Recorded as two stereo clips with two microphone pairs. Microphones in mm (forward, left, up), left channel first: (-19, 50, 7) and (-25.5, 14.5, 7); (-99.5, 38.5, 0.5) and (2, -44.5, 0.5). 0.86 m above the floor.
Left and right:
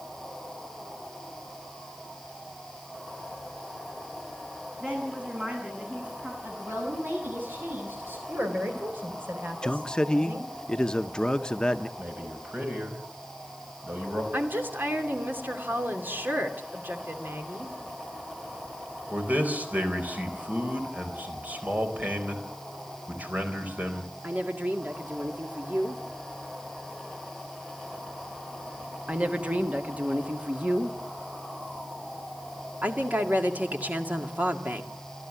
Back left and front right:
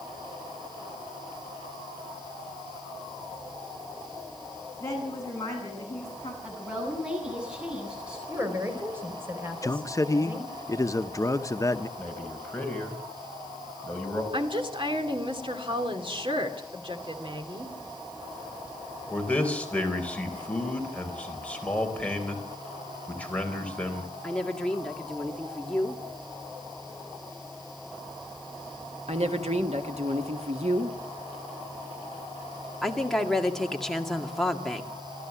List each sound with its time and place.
4.8 s a woman speaking: 155° right, 9.5 m
6.4 s a woman speaking: 120° right, 9.5 m
8.3 s a woman speaking: 110° right, 4.5 m
9.6 s a man speaking: 120° left, 0.9 m
12.0 s a man speaking: 140° right, 4.5 m
14.3 s a woman speaking: 90° right, 2.5 m
19.1 s a man speaking: 140° right, 4 m
24.2 s a woman speaking: 135° right, 2 m
29.1 s a woman speaking: 60° right, 1.5 m
32.8 s a woman speaking: 135° right, 1.9 m